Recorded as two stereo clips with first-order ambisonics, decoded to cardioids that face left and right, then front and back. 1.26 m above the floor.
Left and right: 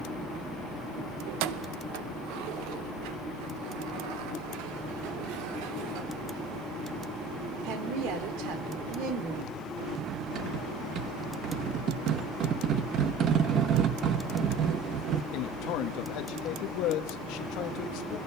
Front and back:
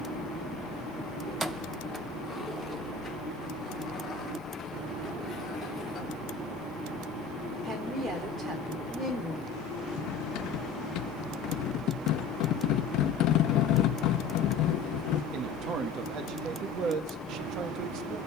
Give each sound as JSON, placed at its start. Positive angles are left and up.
{"t": 1.3, "sound": "keys jangling", "azimuth_deg": -105, "distance_m": 0.6}
{"t": 7.7, "sound": "a woman speaking", "azimuth_deg": -115, "distance_m": 3.5}
{"t": 10.0, "sound": "cutlery clinking", "azimuth_deg": -40, "distance_m": 0.9}
{"t": 15.3, "sound": "a man speaking", "azimuth_deg": 125, "distance_m": 1.5}